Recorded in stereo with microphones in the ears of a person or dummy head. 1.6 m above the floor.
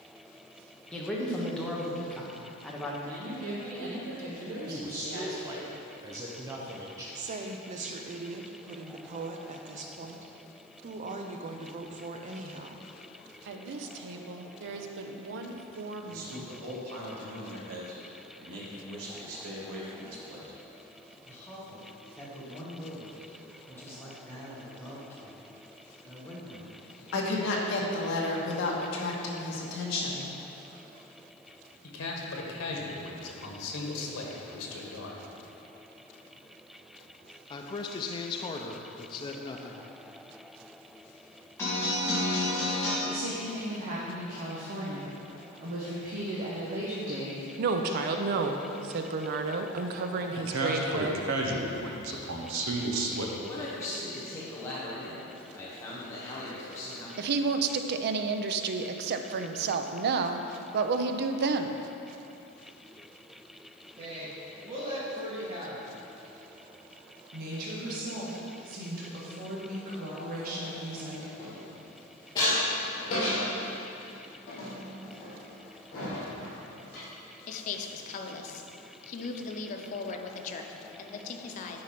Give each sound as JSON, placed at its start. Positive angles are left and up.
{"t": 0.9, "sound": "a man speaking", "side_deg": 5, "distance_m": 1.2}
{"t": 3.0, "sound": "a man speaking", "side_deg": -75, "distance_m": 2.5}
{"t": 4.7, "sound": "a man speaking", "side_deg": -10, "distance_m": 0.6}
{"t": 7.2, "sound": "a woman speaking", "side_deg": -35, "distance_m": 0.7}
{"t": 13.4, "sound": "a woman speaking", "side_deg": -65, "distance_m": 0.8}
{"t": 16.0, "sound": "a man speaking", "side_deg": -80, "distance_m": 2.0}
{"t": 21.2, "sound": "a man speaking", "side_deg": 15, "distance_m": 1.6}
{"t": 27.1, "sound": "a woman speaking", "side_deg": 65, "distance_m": 1.4}
{"t": 31.8, "sound": "a man speaking", "side_deg": 85, "distance_m": 1.6}
{"t": 37.5, "sound": "a man speaking", "side_deg": 25, "distance_m": 0.6}
{"t": 41.6, "sound": "a guitar", "side_deg": 15, "distance_m": 1.9}
{"t": 43.1, "sound": "a woman speaking", "side_deg": -45, "distance_m": 1.0}
{"t": 47.6, "sound": "a woman speaking", "side_deg": -50, "distance_m": 0.5}
{"t": 50.4, "sound": "a man speaking", "side_deg": -70, "distance_m": 1.1}
{"t": 53.4, "sound": "a man speaking", "side_deg": 20, "distance_m": 1.3}
{"t": 57.2, "sound": "a woman speaking", "side_deg": -60, "distance_m": 0.6}
{"t": 64.0, "sound": "a woman speaking", "side_deg": -25, "distance_m": 1.9}
{"t": 67.3, "sound": "a woman speaking", "side_deg": -55, "distance_m": 1.8}
{"t": 71.4, "sound": "footsteps", "side_deg": 10, "distance_m": 2.0}
{"t": 77.5, "sound": "a woman speaking", "side_deg": 45, "distance_m": 0.8}